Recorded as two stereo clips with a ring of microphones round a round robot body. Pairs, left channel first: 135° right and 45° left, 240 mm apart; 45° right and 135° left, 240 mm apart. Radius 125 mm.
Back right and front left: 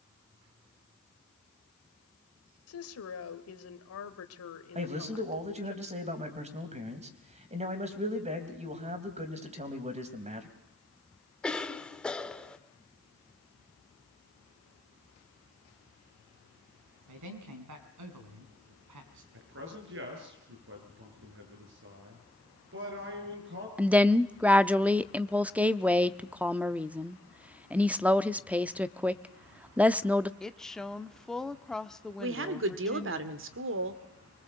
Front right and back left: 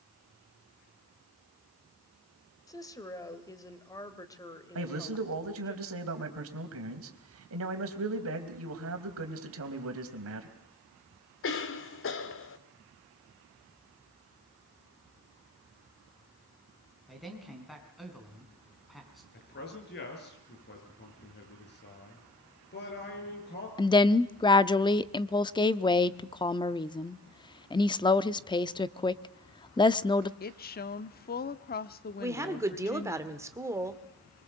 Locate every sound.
2.7 s a woman speaking: 120° right, 2.5 m
4.8 s a man speaking: 105° left, 3.5 m
11.4 s a cough: 50° right, 1.9 m
17.1 s a man speaking: 45° left, 4.5 m
19.3 s a man speaking: 5° left, 7.5 m
23.8 s a woman speaking: 30° right, 0.6 m
30.4 s a woman speaking: 50° right, 0.9 m
32.2 s a woman speaking: 60° left, 1.8 m